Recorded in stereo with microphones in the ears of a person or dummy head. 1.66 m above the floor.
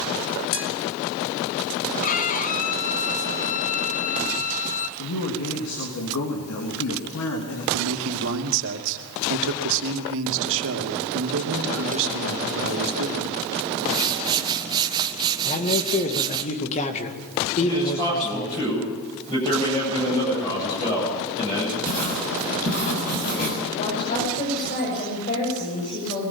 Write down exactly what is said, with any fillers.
You were getting something going that will be a plan. And if making line sets, he took the same pains to show and get me to understand what I was doing. I have no fears that you can capture. Even it is possible, too, that there may have been another cause as well, and then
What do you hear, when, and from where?
0.5 s tapping: 70° left (ahead or behind), 2 m
2.0 s a violin: 45° left (ahead or behind), 0.8 m
5.0 s a man speaking: 80° left, 3 m
7.7 s a man speaking: 70° right (ahead or behind), 2.5 m
13.7 s a whoosh: 25° right (ahead or behind), 1.2 m
15.4 s a man speaking: 35° left (ahead or behind), 1.9 m
17.6 s a man speaking: 25° left (ahead or behind), 9 m
21.9 s writing: 45° left (ahead or behind), 7.5 m
23.7 s a woman speaking: 40° left (ahead or behind), 8 m